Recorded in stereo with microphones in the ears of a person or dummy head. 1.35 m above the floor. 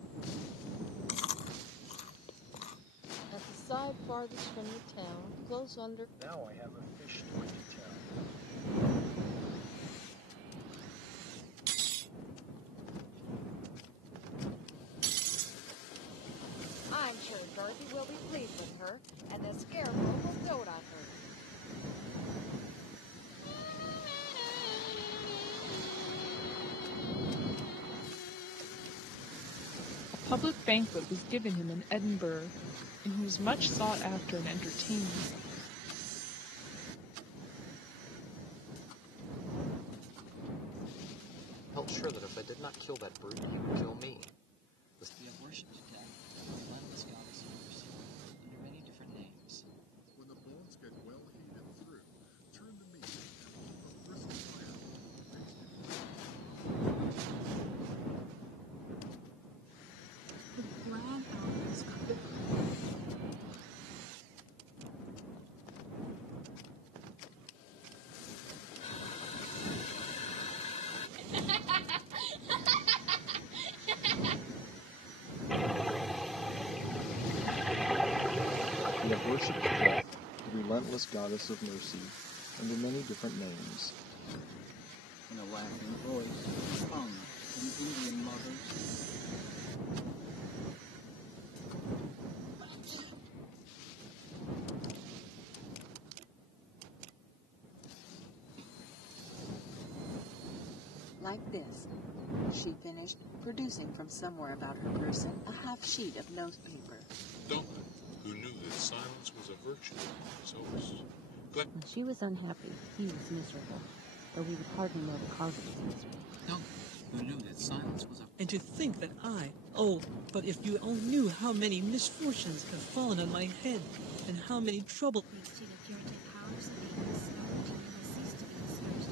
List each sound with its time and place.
1.1 s chewing: 30° left (ahead or behind)
3.3 s a woman speaking: 20° left (ahead or behind)
6.2 s a man speaking: 15° right (ahead or behind)
11.7 s cutlery clinking: 50° right (ahead or behind)
16.9 s a woman speaking: 30° left (ahead or behind)
23.4 s singing: 60° left (ahead or behind)
30.1 s a woman speaking: 10° left (ahead or behind)
41.8 s a man speaking: 25° left (ahead or behind)
45.2 s a man speaking: 40° right (ahead or behind)
50.2 s a man speaking: 85° left
60.6 s a woman speaking: 80° right
62.1 s a cowbell: 60° right (ahead or behind)
68.8 s crushing: 35° left (ahead or behind)
71.2 s laughter: 40° right (ahead or behind)
75.5 s breathing: centre (ahead or behind)
79.0 s a man speaking: 25° left (ahead or behind)
85.3 s a man speaking: 20° left (ahead or behind)
92.6 s a sneeze: 35° right (ahead or behind)
98.6 s a snare drum: 30° right (ahead or behind)
101.2 s a woman speaking: 25° left (ahead or behind)
107.5 s a man speaking: 55° left (ahead or behind)
111.7 s a woman speaking: 30° right (ahead or behind)
116.5 s a man speaking: 85° right
118.4 s a man speaking: 40° right (ahead or behind)
125.3 s a woman speaking: 90° right